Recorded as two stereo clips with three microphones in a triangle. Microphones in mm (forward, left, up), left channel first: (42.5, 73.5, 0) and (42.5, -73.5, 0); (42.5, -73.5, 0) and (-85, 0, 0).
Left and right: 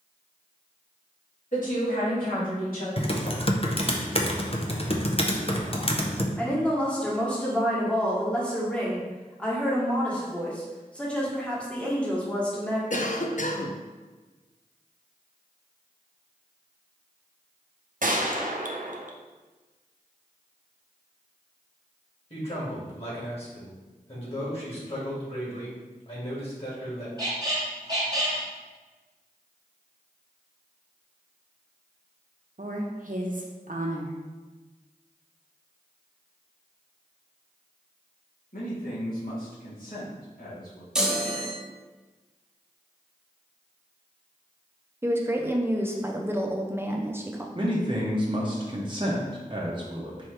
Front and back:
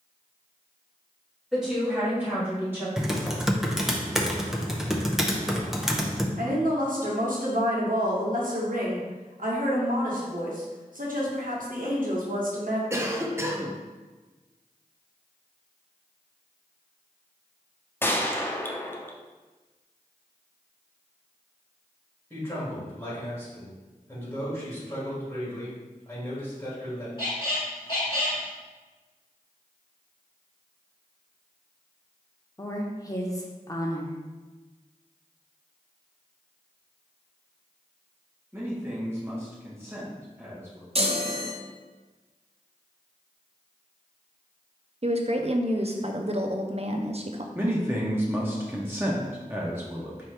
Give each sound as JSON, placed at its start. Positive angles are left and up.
{"t": 1.5, "sound": "a woman speaking", "azimuth_deg": 60, "distance_m": 1.8}
{"t": 3.0, "sound": "typing on a keyboard", "azimuth_deg": 65, "distance_m": 0.5}
{"t": 6.4, "sound": "a woman speaking", "azimuth_deg": 170, "distance_m": 1.2}
{"t": 12.9, "sound": "a cough", "azimuth_deg": 85, "distance_m": 0.6}
{"t": 18.0, "sound": "a gunshot", "azimuth_deg": -105, "distance_m": 0.5}
{"t": 22.3, "sound": "a man speaking", "azimuth_deg": 40, "distance_m": 2.0}
{"t": 27.2, "sound": "a squeak", "azimuth_deg": -55, "distance_m": 1.6}
{"t": 32.6, "sound": "a woman speaking", "azimuth_deg": -95, "distance_m": 0.7}
{"t": 38.5, "sound": "a man speaking", "azimuth_deg": 75, "distance_m": 1.5}
{"t": 41.0, "sound": "a chime", "azimuth_deg": -175, "distance_m": 0.6}
{"t": 45.0, "sound": "a woman speaking", "azimuth_deg": -165, "distance_m": 0.5}
{"t": 47.5, "sound": "a man speaking", "azimuth_deg": -135, "distance_m": 0.6}